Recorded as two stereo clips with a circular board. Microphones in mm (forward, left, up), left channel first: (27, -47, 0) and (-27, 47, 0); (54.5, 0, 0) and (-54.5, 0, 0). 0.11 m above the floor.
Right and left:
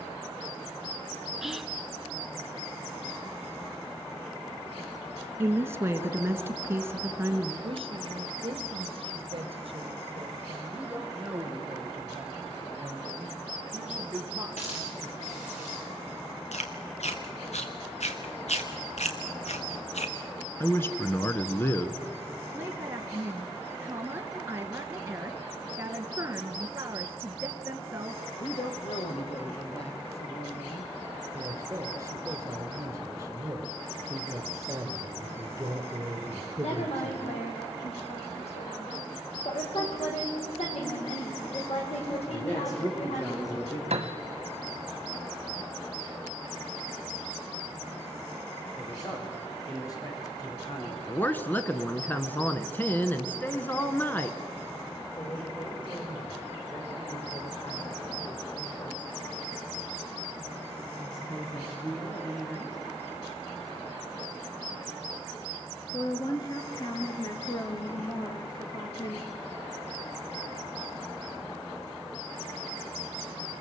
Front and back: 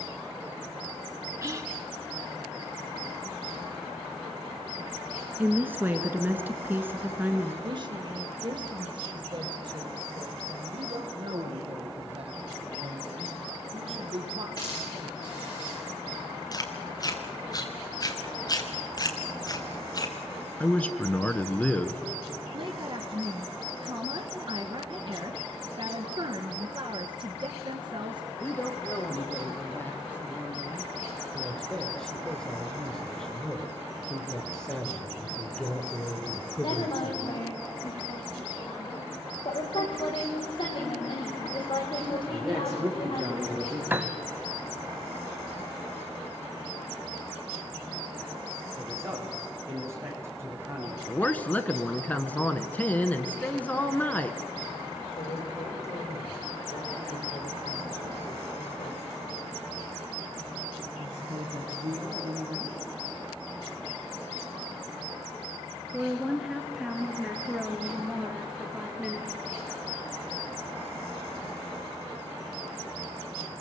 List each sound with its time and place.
1.4 s whispering: 155° right, 1.4 m
5.4 s a woman speaking: 140° left, 1.3 m
7.6 s a woman speaking: 140° left, 2.5 m
10.7 s a man speaking: 160° right, 4 m
14.6 s a hiss: 55° right, 9.5 m
16.5 s chewing: 55° right, 1.9 m
20.6 s a man speaking: 55° right, 1.1 m
22.5 s a woman speaking: straight behind, 1.6 m
28.4 s a man speaking: 70° right, 3 m
31.3 s a man speaking: 80° left, 1.7 m
36.6 s a woman speaking: 45° right, 6 m
42.3 s a man speaking: 115° right, 8 m
43.9 s a piano: 105° left, 1.4 m
48.8 s a man speaking: 115° right, 6.5 m
51.1 s a woman speaking: 45° right, 1.1 m
55.1 s a woman speaking: 15° right, 7 m
61.0 s a woman speaking: 130° right, 7.5 m
65.9 s a woman speaking: 100° right, 2 m